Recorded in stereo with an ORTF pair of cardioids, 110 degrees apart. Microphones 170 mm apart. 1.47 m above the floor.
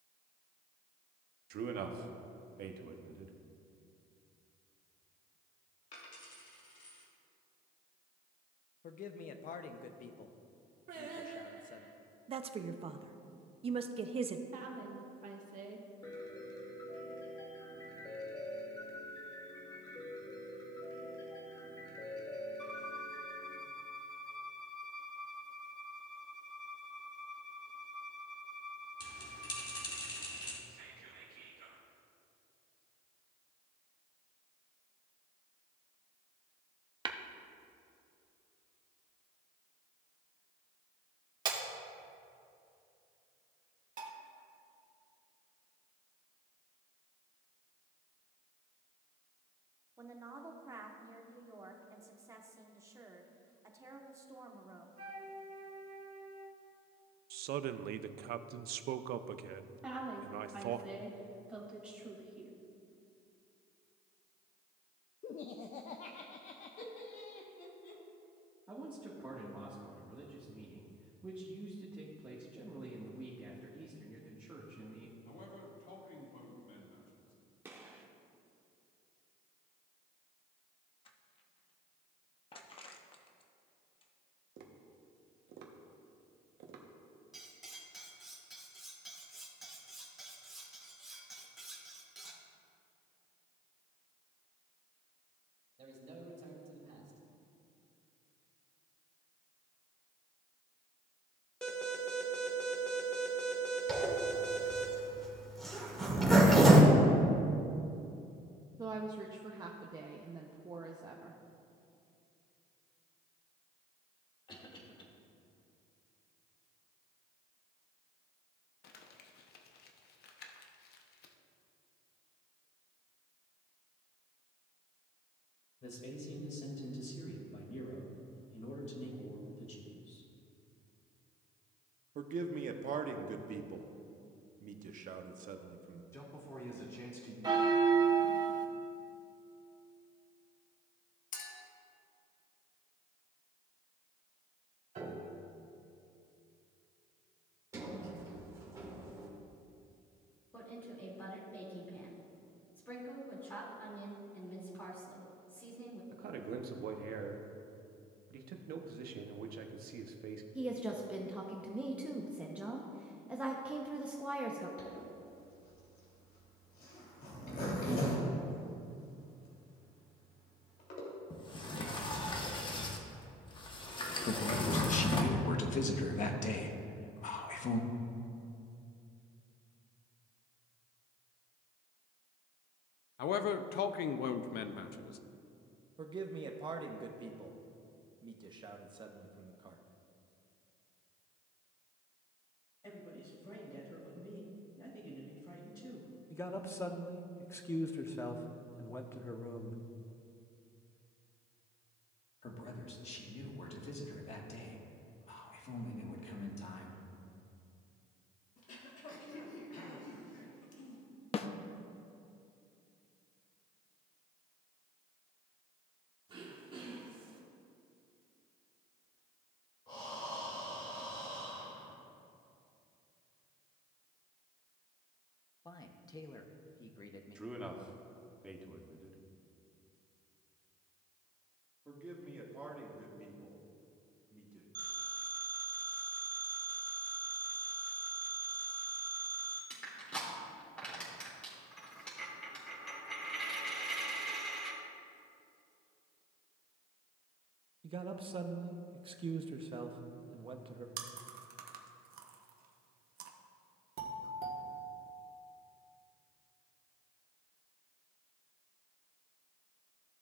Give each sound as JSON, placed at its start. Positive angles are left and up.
{"t": 1.5, "sound": "a man speaking", "azimuth_deg": -65, "distance_m": 1.0}
{"t": 5.9, "sound": "a dropped coin", "azimuth_deg": 50, "distance_m": 2.5}
{"t": 8.8, "sound": "a man speaking", "azimuth_deg": 55, "distance_m": 0.7}
{"t": 10.9, "sound": "singing", "azimuth_deg": -55, "distance_m": 1.5}
{"t": 12.3, "sound": "a woman speaking", "azimuth_deg": -35, "distance_m": 0.7}
{"t": 14.5, "sound": "a woman speaking", "azimuth_deg": -50, "distance_m": 1.6}
{"t": 16.0, "sound": "a piano", "azimuth_deg": 20, "distance_m": 1.5}
{"t": 22.6, "sound": "a violin", "azimuth_deg": 5, "distance_m": 1.5}
{"t": 29.0, "sound": "a bell", "azimuth_deg": 25, "distance_m": 2.5}
{"t": 30.7, "sound": "whispering", "azimuth_deg": -65, "distance_m": 1.1}
{"t": 37.0, "sound": "tapping", "azimuth_deg": -25, "distance_m": 0.8}
{"t": 41.5, "sound": "breaking glass", "azimuth_deg": -30, "distance_m": 2.5}
{"t": 44.0, "sound": "dishes clattering", "azimuth_deg": -55, "distance_m": 1.6}
{"t": 50.0, "sound": "a woman speaking", "azimuth_deg": -20, "distance_m": 1.2}
{"t": 55.0, "sound": "a flute", "azimuth_deg": -55, "distance_m": 2.0}
{"t": 57.3, "sound": "a man speaking", "azimuth_deg": -70, "distance_m": 0.5}
{"t": 59.8, "sound": "a woman speaking", "azimuth_deg": -5, "distance_m": 3.0}
{"t": 65.2, "sound": "laughter", "azimuth_deg": 50, "distance_m": 0.5}
{"t": 66.8, "sound": "laughter", "azimuth_deg": 65, "distance_m": 2.5}
{"t": 68.7, "sound": "a man speaking", "azimuth_deg": -10, "distance_m": 1.8}
{"t": 75.2, "sound": "a man speaking", "azimuth_deg": 50, "distance_m": 2.0}
{"t": 77.7, "sound": "a gunshot", "azimuth_deg": -15, "distance_m": 1.2}
{"t": 81.0, "sound": "crushing", "azimuth_deg": 30, "distance_m": 0.9}
{"t": 84.6, "sound": "tapping", "azimuth_deg": -65, "distance_m": 1.2}
{"t": 87.3, "sound": "cutlery clinking", "azimuth_deg": 0, "distance_m": 2.5}
{"t": 95.8, "sound": "a man speaking", "azimuth_deg": -45, "distance_m": 3.0}
{"t": 101.6, "sound": "an alarm", "azimuth_deg": 5, "distance_m": 1.8}
{"t": 103.9, "sound": "a zipper", "azimuth_deg": 0, "distance_m": 2.0}
{"t": 108.8, "sound": "a woman speaking", "azimuth_deg": -20, "distance_m": 0.8}
{"t": 114.5, "sound": "a cough", "azimuth_deg": 25, "distance_m": 2.0}
{"t": 118.8, "sound": "crumpling", "azimuth_deg": 70, "distance_m": 0.9}
{"t": 125.8, "sound": "a man speaking", "azimuth_deg": 45, "distance_m": 2.5}
{"t": 132.2, "sound": "a man speaking", "azimuth_deg": -50, "distance_m": 0.9}
{"t": 136.1, "sound": "a man speaking", "azimuth_deg": 15, "distance_m": 2.5}
{"t": 137.4, "sound": "a bell", "azimuth_deg": -25, "distance_m": 0.9}
{"t": 141.3, "sound": "a clink", "azimuth_deg": 55, "distance_m": 1.4}
{"t": 144.9, "sound": "a piano", "azimuth_deg": -45, "distance_m": 3.0}
{"t": 147.7, "sound": "a sliding door", "azimuth_deg": -20, "distance_m": 2.0}
{"t": 150.5, "sound": "a woman speaking", "azimuth_deg": 10, "distance_m": 2.5}
{"t": 156.1, "sound": "a man speaking", "azimuth_deg": -60, "distance_m": 0.9}
{"t": 160.6, "sound": "a woman speaking", "azimuth_deg": -10, "distance_m": 0.9}
{"t": 164.8, "sound": "a zipper", "azimuth_deg": 60, "distance_m": 2.5}
{"t": 171.3, "sound": "a sliding door", "azimuth_deg": 30, "distance_m": 1.1}
{"t": 174.2, "sound": "a man speaking", "azimuth_deg": 50, "distance_m": 1.1}
{"t": 183.2, "sound": "a man speaking", "azimuth_deg": 65, "distance_m": 0.6}
{"t": 186.0, "sound": "a man speaking", "azimuth_deg": -30, "distance_m": 1.0}
{"t": 192.8, "sound": "a man speaking", "azimuth_deg": 25, "distance_m": 3.5}
{"t": 196.3, "sound": "a man speaking", "azimuth_deg": 15, "distance_m": 0.9}
{"t": 202.4, "sound": "a man speaking", "azimuth_deg": 40, "distance_m": 1.7}
{"t": 208.6, "sound": "throat clearing", "azimuth_deg": 50, "distance_m": 1.6}
{"t": 211.3, "sound": "a snare drum", "azimuth_deg": 35, "distance_m": 0.6}
{"t": 216.3, "sound": "throat clearing", "azimuth_deg": -30, "distance_m": 1.5}
{"t": 219.9, "sound": "breathing", "azimuth_deg": 30, "distance_m": 2.5}
{"t": 225.7, "sound": "a man speaking", "azimuth_deg": 20, "distance_m": 0.9}
{"t": 227.3, "sound": "a man speaking", "azimuth_deg": -5, "distance_m": 0.9}
{"t": 231.8, "sound": "a man speaking", "azimuth_deg": -10, "distance_m": 1.9}
{"t": 234.8, "sound": "a phone ringing", "azimuth_deg": -25, "distance_m": 1.8}
{"t": 239.7, "sound": "crushing", "azimuth_deg": 5, "distance_m": 3.0}
{"t": 241.7, "sound": "a dropped coin", "azimuth_deg": 0, "distance_m": 3.0}
{"t": 247.8, "sound": "a man speaking", "azimuth_deg": -30, "distance_m": 0.8}
{"t": 251.0, "sound": "chewing", "azimuth_deg": -60, "distance_m": 1.0}
{"t": 254.0, "sound": "a doorbell", "azimuth_deg": -70, "distance_m": 1.7}